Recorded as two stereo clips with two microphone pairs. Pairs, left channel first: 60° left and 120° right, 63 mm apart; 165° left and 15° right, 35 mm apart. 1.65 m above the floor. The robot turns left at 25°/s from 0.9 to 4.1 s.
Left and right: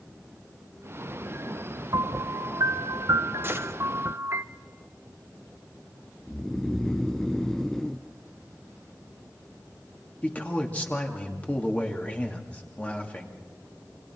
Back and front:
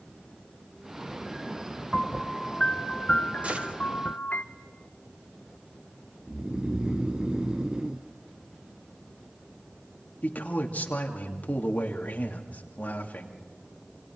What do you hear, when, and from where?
1.9 s a piano: 110° right, 1.2 m; by 4.4 s 165° right, 1.2 m
3.4 s a gunshot: 70° right, 1.3 m; by 3.8 s 75° right, 1.3 m
6.3 s snoring: 15° right, 0.8 m
10.2 s a man speaking: 125° left, 2.5 m